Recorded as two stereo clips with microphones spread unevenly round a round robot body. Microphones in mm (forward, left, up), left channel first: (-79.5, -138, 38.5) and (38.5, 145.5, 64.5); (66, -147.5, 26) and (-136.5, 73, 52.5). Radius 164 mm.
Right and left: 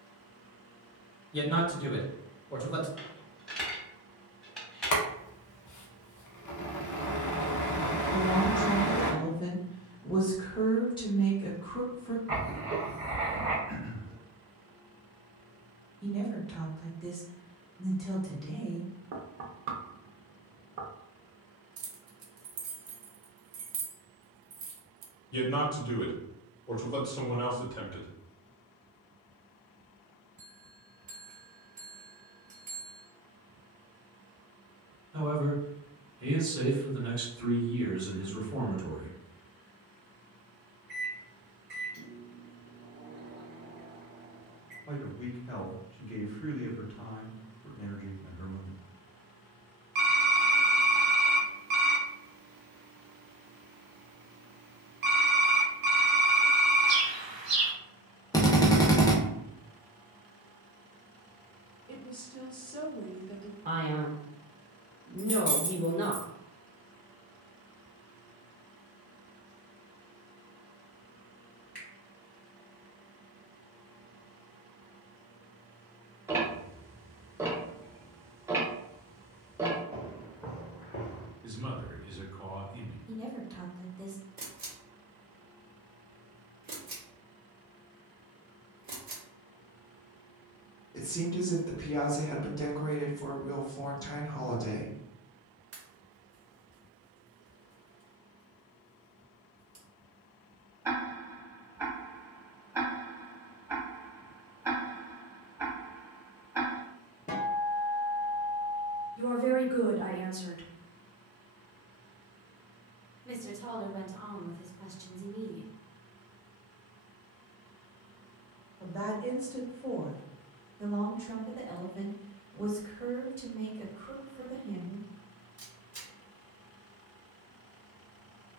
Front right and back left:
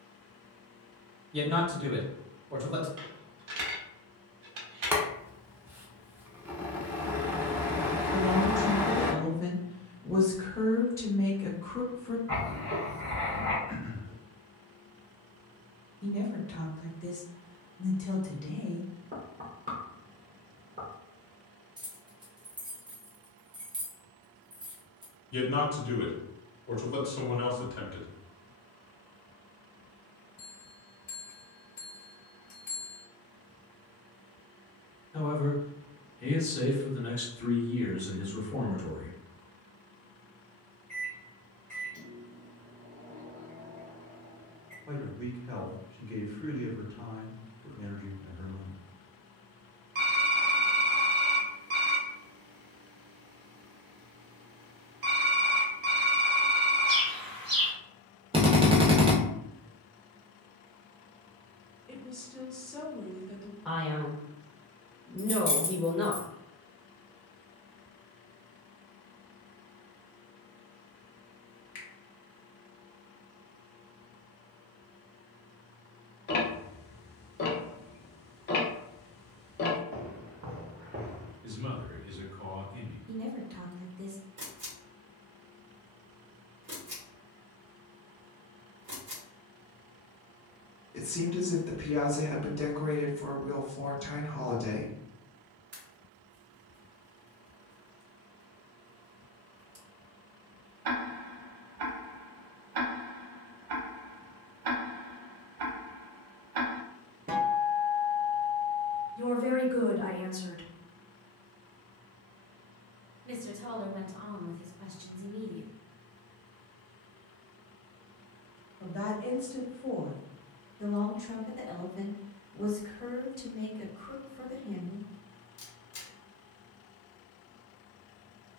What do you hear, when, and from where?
1.3 s a man speaking: 165° right, 0.9 m
3.0 s a dropped coin: 160° left, 0.8 m
4.9 s boiling: 145° right, 0.6 m
8.1 s a woman speaking: 95° right, 0.9 m
12.3 s writing: 95° left, 1.8 m
13.7 s throat clearing: 65° left, 1.7 m
16.0 s a woman speaking: 30° right, 1.0 m
19.1 s knocking: 80° left, 0.6 m
21.8 s keys jangling: 60° left, 0.6 m
25.3 s a man speaking: 50° right, 1.3 m
30.4 s a bell: straight ahead, 0.9 m
35.1 s a man speaking: 5° right, 1.6 m
40.9 s a microwave: 85° left, 0.7 m
44.9 s a man speaking: 150° right, 1.1 m
50.0 s typing on a keyboard: 100° left, 0.6 m
56.9 s a bird: 90° left, 1.4 m
58.3 s a drill: 165° right, 0.5 m
61.9 s a woman speaking: 120° right, 0.9 m
63.6 s a man speaking: 30° left, 0.8 m
65.2 s keys jangling: 120° right, 1.1 m
71.8 s a finger snap: 35° right, 1.3 m
76.3 s ticking: 15° right, 0.5 m
79.9 s footsteps: 135° left, 0.9 m; by 81.3 s 160° right, 1.1 m
81.4 s a man speaking: 135° left, 0.9 m
83.1 s a woman speaking: 140° left, 0.9 m
84.4 s a camera shutter: 110° left, 1.3 m
90.9 s a woman speaking: 60° right, 1.0 m
95.7 s a pop: 100° left, 1.8 m
100.8 s ticking: 150° left, 0.6 m
107.3 s a guitar: 165° right, 0.6 m
109.2 s a woman speaking: 10° left, 1.4 m
113.2 s a woman speaking: 150° left, 1.0 m
118.8 s a woman speaking: 45° right, 1.2 m
120.8 s a woman speaking: 45° right, 1.4 m
125.6 s a camera shutter: 20° right, 1.0 m